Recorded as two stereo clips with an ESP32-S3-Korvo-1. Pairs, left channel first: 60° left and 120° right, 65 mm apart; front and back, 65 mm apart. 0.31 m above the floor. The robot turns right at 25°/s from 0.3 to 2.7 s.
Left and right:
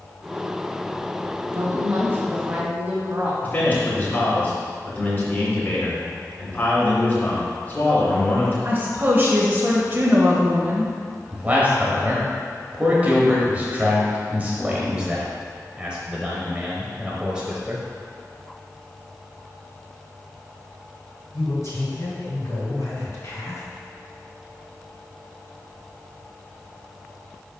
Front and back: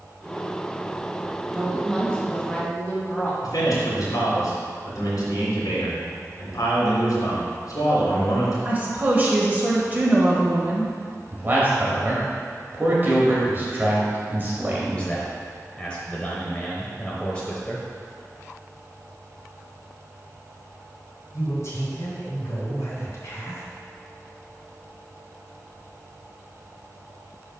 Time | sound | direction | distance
1.5 | a woman speaking | 90° right | 1.8 m
3.4 | a man speaking | straight ahead | 2.5 m
8.7 | a woman speaking | 140° right | 1.1 m
11.3 | a man speaking | 165° right | 1.7 m
14.9 | a man speaking | 60° right | 0.9 m
21.3 | a man speaking | 35° left | 2.5 m